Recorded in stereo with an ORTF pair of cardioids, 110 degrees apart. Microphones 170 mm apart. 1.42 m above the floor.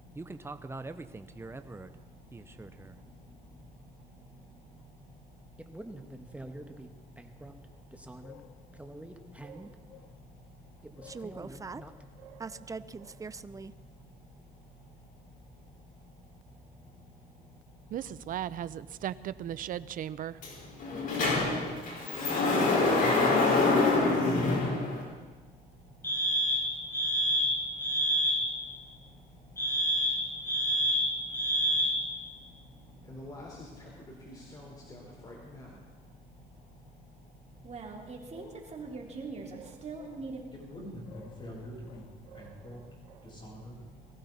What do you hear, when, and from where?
0.1 s a man speaking: 15° right, 0.6 m
5.6 s a man speaking: 10° right, 1.6 m
11.1 s a woman speaking: 20° right, 0.5 m
17.9 s a woman speaking: 55° right, 0.6 m
20.4 s a sliding door: 50° left, 5 m
26.0 s a fire alarm: 15° left, 6 m
33.0 s a woman speaking: 25° left, 4 m
37.6 s a woman speaking: 40° right, 4 m
40.5 s a man speaking: 30° left, 9.5 m